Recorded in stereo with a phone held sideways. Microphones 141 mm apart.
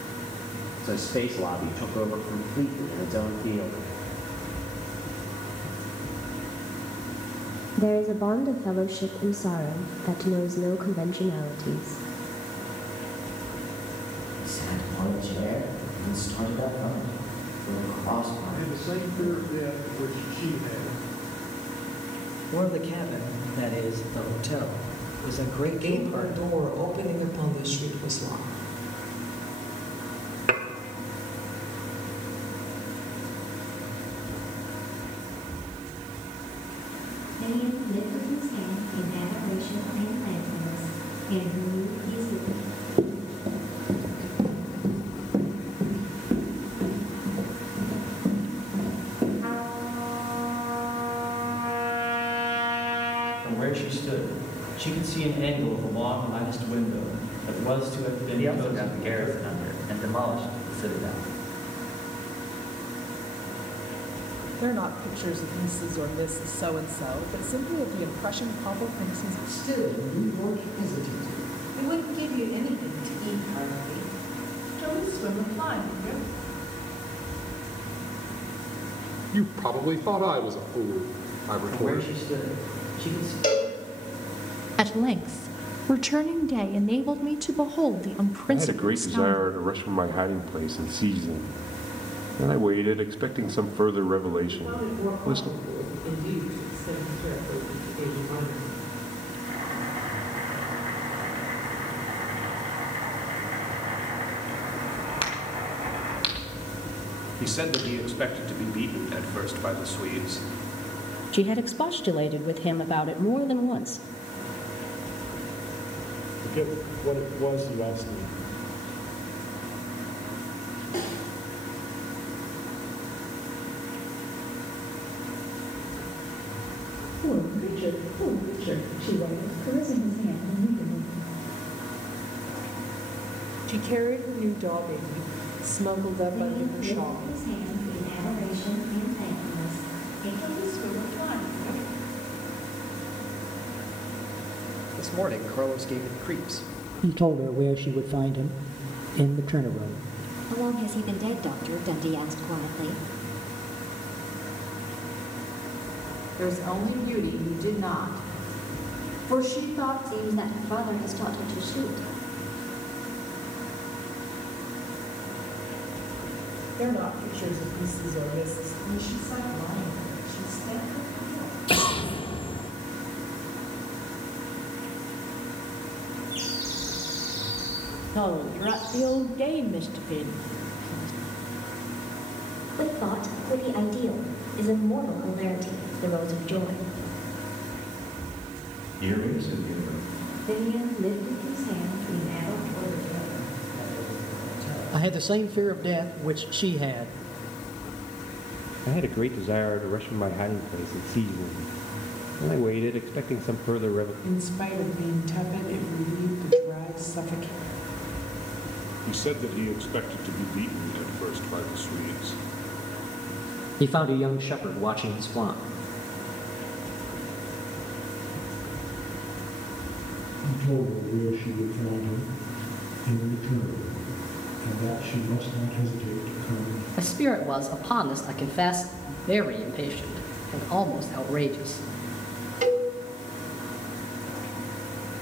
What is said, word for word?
So Space Lobby took over completely in its own field. There is a bond of fellowship in sorrow that knows no conventionalities. He sat upon a chair and started up front with a crossbar. And the same fear of death which she had. One of the cabin, that is, the hotel, was a great gate park. The door opening upon the street was locked. Simeon lifted his hand in adoration and thankfulness, and renewed his lips. From where she stood, she could see an angle of a long latticed window that was to have been built in the garrison under and demolished the citadel. They're not pictures of Missus or Missus So-and-so, but simply of the impression Pablo thinks he's still New York hesitant. It wouldn't give you anything to eat, hardly. Don't swim or fly, would you? You probably thought I was a fool, I retorted. From where she stood, she could see. At length, returning day enabled me to behold the unprincipled I had a great desire to rush from my hiding place and seize him. Then I waited, expecting some further revelation. Listening. He said that he expected to be beaten at first by the Swedes. She had expostulated with him about it more than once. Forget what it was you asked me. Poor Richard, poor Richard, she wailed, caressing his hand and weeping. She carried her new doll baby, snuggled up under her shawl. His hand in adoration and thankfulness. It was a of fun. This morning, Carlos gave it creeps. He told her where she would find him, in the Turner room. How long has he been dead, Doctor? Dundee asked quietly. There's only Beauty who did not. For she thought it seems that her father has taught her to shoot. They're not pictures of Missus or Missus I mean, she's like lying. She's standing. Oh, you're at the old game, Mister Finn. The thought for the ideal is a mortal hilarity, the rose of joy. Here is a giver. Vivian lifted his hand to enable toward the other. I had the same fear of death which she had. I had a great desire to rush from my hiding place and seize him. And I waited, expecting some further revelation. In spite of being tepid, it relieved the dry suffocation. He said that he expected to be beaten at first by the Swedes. He found a young shepherd watching his flock. He told her where she would find him, in the Turner room, and that she must not hesitate to come. A spirit was, upon this, I confess, very impatient and almost outrageous.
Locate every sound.
0.8 s a man speaking: 30° left (ahead or behind), 1.4 m
7.8 s a woman speaking: 25° left (ahead or behind), 0.7 m
14.4 s a man speaking: 85° left, 7.5 m
18.4 s a man speaking: 35° left (ahead or behind), 1.8 m
22.5 s a man speaking: 55° left (ahead or behind), 1.8 m
25.6 s a woman speaking: 50° right (ahead or behind), 3.5 m
30.5 s dishes clattering: 80° right, 1.1 m
37.4 s a woman speaking: 80° left, 8.5 m
42.5 s running footsteps: 55° right (ahead or behind), 1.4 m; by 49.3 s 15° right (ahead or behind), 7.5 m
49.4 s a trumpet: 25° right (ahead or behind), 5 m
53.4 s a man speaking: 55° left (ahead or behind), 5 m
58.4 s a man speaking: centre (ahead or behind), 4.5 m
64.6 s a woman speaking: 35° right (ahead or behind), 1.1 m
69.5 s a man speaking: 75° left (ahead or behind), 8 m
71.8 s a woman speaking: 35° right (ahead or behind), 4.5 m
74.8 s a woman speaking: 10° left (ahead or behind), 4.5 m
79.3 s a man speaking: 25° right (ahead or behind), 0.9 m
81.7 s a man speaking: 10° left (ahead or behind), 2.5 m
83.4 s a cowbell: 70° left (ahead or behind), 4.5 m
84.8 s a woman speaking: centre (ahead or behind), 0.6 m
88.5 s a man speaking: 35° right (ahead or behind), 0.8 m
94.5 s a woman speaking: 55° right (ahead or behind), 3 m
99.4 s boiling: 45° right (ahead or behind), 5.5 m
105.2 s a crack: 40° left (ahead or behind), 3.5 m
107.4 s a man speaking: 5° right (ahead or behind), 2 m
111.3 s a woman speaking: 45° left (ahead or behind), 0.7 m
116.4 s a man speaking: 50° left (ahead or behind), 1.5 m
120.9 s a snare drum: 80° left, 3 m
127.2 s a woman speaking: 75° left (ahead or behind), 2.5 m
133.7 s a woman speaking: 60° right (ahead or behind), 1.2 m
136.3 s a woman speaking: 80° left, 7.5 m
140.4 s a woman speaking: 80° left, 4.5 m
145.0 s a man speaking: 5° right (ahead or behind), 1.2 m
147.0 s a man speaking: 35° right (ahead or behind), 0.5 m
150.5 s a woman speaking: 45° right (ahead or behind), 1.4 m
156.4 s a woman speaking: 25° left (ahead or behind), 2.5 m
160.1 s a woman speaking: 30° left (ahead or behind), 3 m
166.8 s a woman speaking: 75° right (ahead or behind), 3.5 m
168.8 s a woman speaking: 30° left (ahead or behind), 5.5 m
171.7 s an explosion: 40° left (ahead or behind), 0.5 m
176.3 s a bird: 20° right (ahead or behind), 5 m
178.2 s a woman speaking: 70° left (ahead or behind), 1.4 m
182.8 s a woman speaking: 70° left (ahead or behind), 4 m
189.0 s a man speaking: 30° right (ahead or behind), 5 m
190.4 s a woman speaking: 5° right (ahead or behind), 2.5 m
192.7 s a man speaking: 40° left (ahead or behind), 4.5 m
194.9 s a man speaking: 35° right (ahead or behind), 0.6 m
198.9 s a man speaking: 50° left (ahead or behind), 0.5 m
204.2 s a woman speaking: 70° left (ahead or behind), 2.5 m
206.5 s a cowbell: 35° right (ahead or behind), 0.7 m
209.1 s a man speaking: 45° left (ahead or behind), 1.3 m
213.8 s a man speaking: 35° left (ahead or behind), 0.9 m
220.4 s a man speaking: 65° left (ahead or behind), 7 m
227.0 s a man speaking: 10° left (ahead or behind), 1.2 m
232.6 s a cowbell: 70° right (ahead or behind), 1.6 m